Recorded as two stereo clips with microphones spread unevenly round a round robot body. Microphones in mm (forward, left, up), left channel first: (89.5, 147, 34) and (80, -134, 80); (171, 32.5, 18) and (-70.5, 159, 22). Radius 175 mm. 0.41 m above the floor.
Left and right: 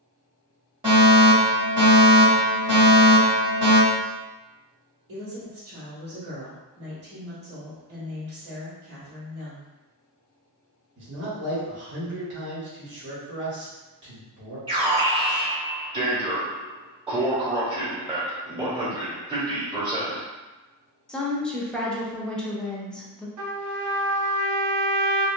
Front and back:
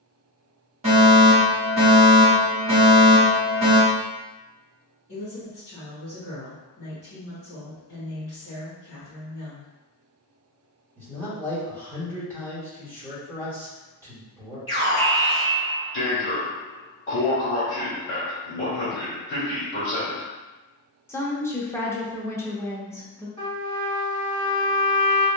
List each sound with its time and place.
0.8 s a fire alarm: 165° right, 1.8 m
5.1 s a woman speaking: 65° right, 1.6 m
11.0 s a man speaking: 130° right, 1.5 m
14.7 s an alarm: 15° right, 1.8 m
21.1 s a woman speaking: 30° left, 0.7 m
23.4 s a trumpet: 90° right, 1.7 m